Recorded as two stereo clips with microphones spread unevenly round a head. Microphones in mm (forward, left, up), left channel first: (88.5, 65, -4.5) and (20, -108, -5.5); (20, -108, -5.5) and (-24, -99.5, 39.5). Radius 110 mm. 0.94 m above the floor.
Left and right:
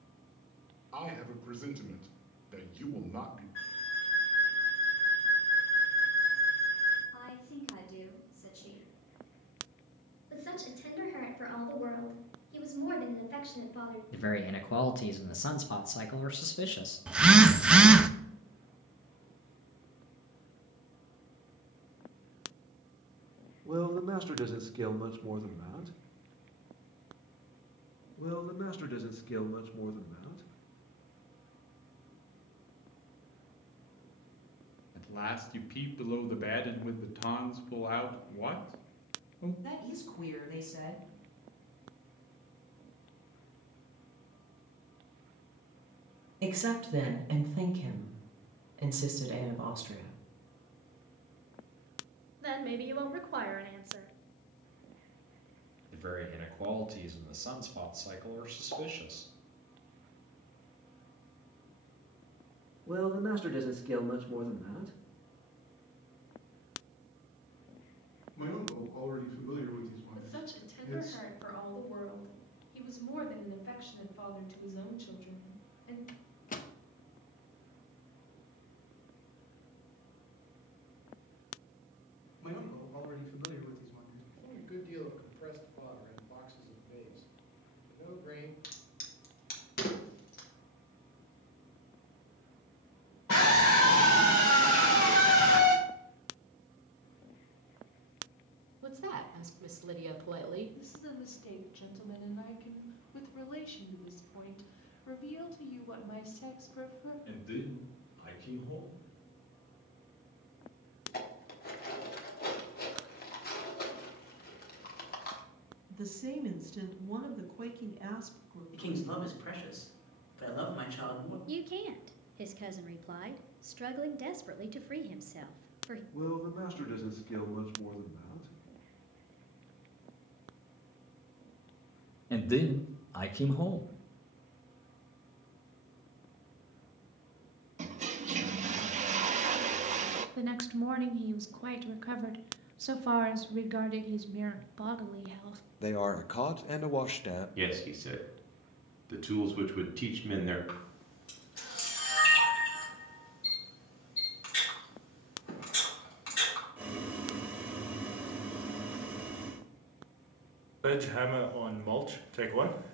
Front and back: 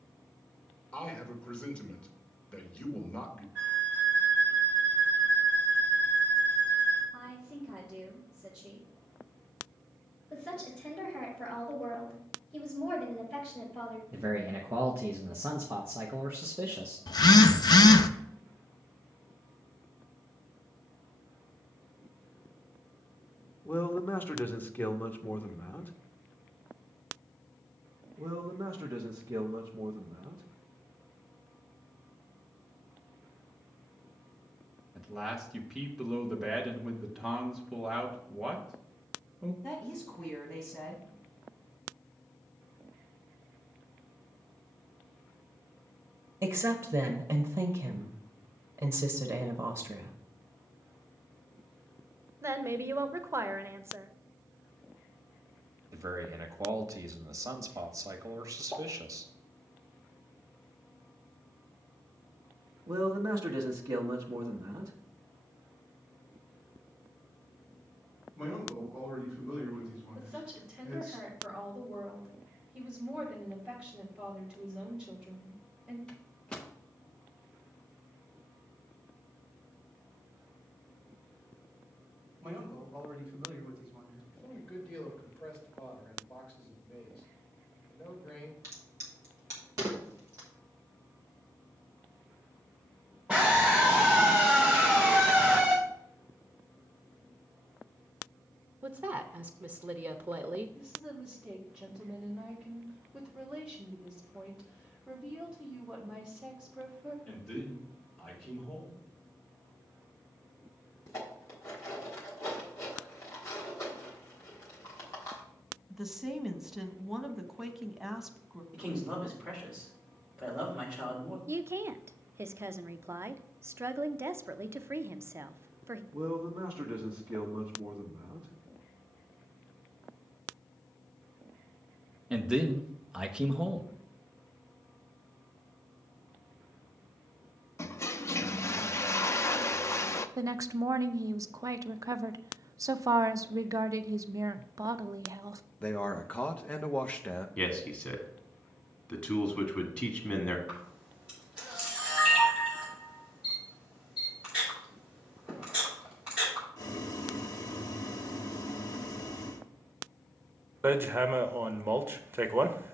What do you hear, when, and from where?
0.9 s a man speaking: 30° right, 1.8 m
3.5 s a flute: 60° left, 3.5 m
7.1 s a woman speaking: 80° left, 1.6 m
10.3 s a woman speaking: 45° left, 4 m
14.1 s a man speaking: 85° left, 0.6 m
17.1 s a phone buzzing: 25° right, 0.5 m
23.6 s a man speaking: 45° right, 1.0 m
28.2 s a man speaking: 105° left, 0.7 m
35.0 s a man speaking: 45° left, 1.0 m
39.6 s a woman speaking: 55° left, 4 m
46.4 s a woman speaking: 145° right, 1.0 m
52.4 s a woman speaking: 120° right, 0.9 m
55.9 s a man speaking: 165° right, 1.2 m
58.7 s a pop: 75° left, 1.8 m
62.9 s a man speaking: 165° left, 1.0 m
68.4 s a man speaking: 65° left, 3 m
70.2 s a woman speaking: 80° left, 2.5 m
76.1 s a microwave: 25° left, 0.6 m
82.4 s a man speaking: 95° left, 2.5 m
84.3 s a man speaking: 25° left, 3 m
88.6 s a crack: 100° left, 1.3 m
93.3 s a scream: 80° left, 4.5 m
98.8 s a woman speaking: 135° right, 0.7 m
100.8 s a woman speaking: 80° left, 1.5 m
107.2 s a man speaking: 50° left, 4.5 m
111.1 s dishes clattering: 30° left, 1.3 m
115.9 s a woman speaking: 80° right, 1.1 m
118.7 s a man speaking: 80° left, 3 m
121.5 s a woman speaking: 110° right, 0.6 m
126.1 s a man speaking: 120° left, 1.3 m
132.3 s a man speaking: 5° left, 0.8 m
137.8 s a toilet flushing: 60° right, 0.6 m
140.4 s a woman speaking: 145° right, 0.6 m
145.8 s a man speaking: 10° left, 0.5 m
147.6 s a man speaking: 55° right, 1.5 m
150.7 s a camera shutter: 80° left, 3.5 m
156.8 s boiling: 30° right, 1.1 m
160.8 s hammering: 120° right, 0.8 m